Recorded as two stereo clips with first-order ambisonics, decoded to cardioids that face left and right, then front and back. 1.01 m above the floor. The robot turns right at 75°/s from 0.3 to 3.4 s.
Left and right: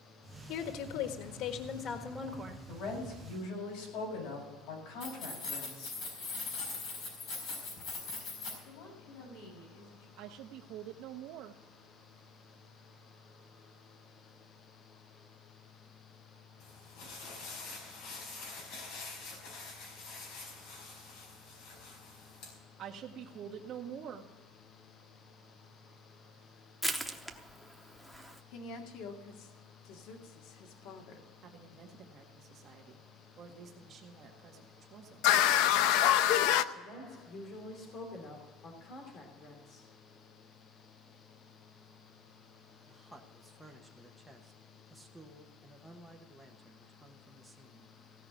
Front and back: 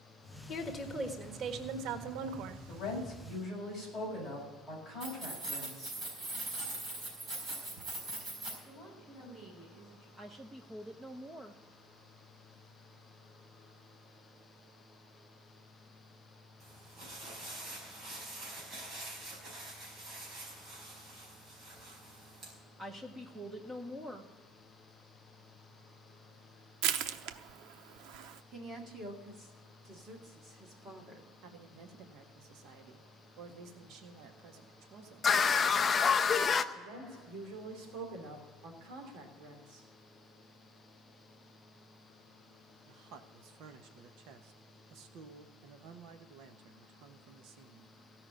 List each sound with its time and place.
0.5 s a woman speaking: 45° left, 1.5 m; by 2.6 s 155° right, 1.5 m
2.7 s a woman speaking: 40° left, 7 m; by 6.0 s 95° left, 7 m
5.0 s keys jangling: 120° left, 5.5 m
8.7 s a woman speaking: 90° left, 5.5 m
10.2 s a woman speaking: 100° right, 0.6 m
16.6 s crumpling: 115° left, 4.5 m
22.8 s a woman speaking: 105° right, 0.9 m
26.8 s crushing: straight behind, 0.8 m
28.5 s a woman speaking: 115° left, 2 m
31.4 s a woman speaking: 145° right, 1.8 m
35.2 s a scream: 70° left, 0.6 m
36.7 s a woman speaking: 150° left, 3 m
42.9 s a man speaking: straight behind, 1.2 m